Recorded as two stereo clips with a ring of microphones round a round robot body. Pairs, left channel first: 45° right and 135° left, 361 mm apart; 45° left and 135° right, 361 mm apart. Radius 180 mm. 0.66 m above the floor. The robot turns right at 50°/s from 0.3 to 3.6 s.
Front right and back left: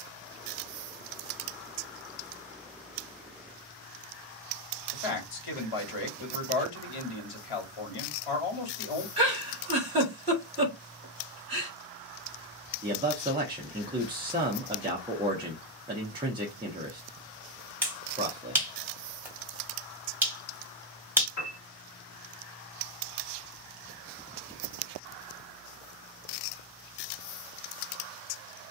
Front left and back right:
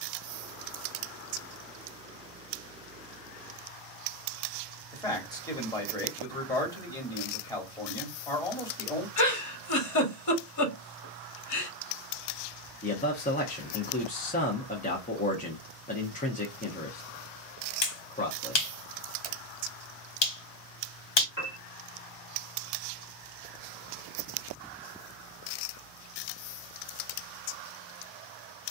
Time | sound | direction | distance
4.9 | a man speaking | 35° right | 1.5 m
9.2 | a giggle | 65° left | 1.7 m
12.8 | a man speaking | 75° left | 0.8 m
17.8 | a finger snap | 50° left | 1.6 m
21.4 | a piano | 5° right | 1.6 m